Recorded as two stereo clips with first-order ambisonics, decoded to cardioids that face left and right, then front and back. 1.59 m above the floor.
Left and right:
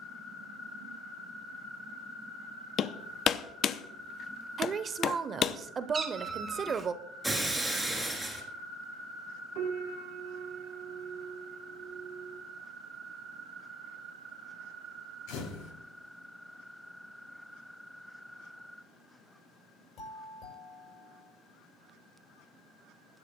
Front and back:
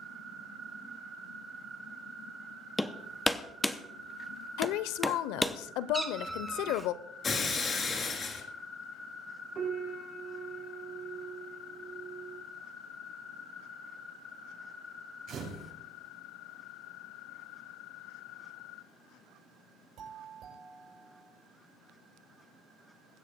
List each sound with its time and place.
2.8 s hammering: 80° left, 0.5 m
4.6 s a woman speaking: 25° right, 0.7 m
5.9 s a cat meowing: 105° right, 0.9 m
7.2 s breaking glass: 15° right, 1.6 m
9.6 s a piano: 120° right, 2.5 m
15.3 s a camera shutter: 120° left, 7.5 m
20.0 s a doorbell: 140° left, 7.5 m